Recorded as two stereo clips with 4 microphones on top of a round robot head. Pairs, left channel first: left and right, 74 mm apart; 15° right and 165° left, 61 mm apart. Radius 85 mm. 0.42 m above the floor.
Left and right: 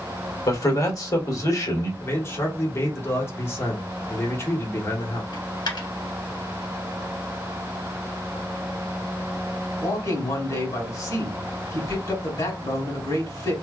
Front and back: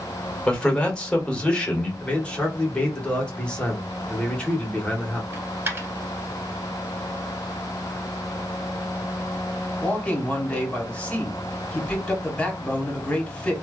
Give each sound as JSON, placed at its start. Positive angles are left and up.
{"t": 0.5, "sound": "a man speaking", "azimuth_deg": 60, "distance_m": 1.8}
{"t": 2.0, "sound": "a man speaking", "azimuth_deg": 55, "distance_m": 1.7}
{"t": 5.3, "sound": "a dropped coin", "azimuth_deg": 115, "distance_m": 2.0}
{"t": 9.8, "sound": "a man speaking", "azimuth_deg": 55, "distance_m": 2.0}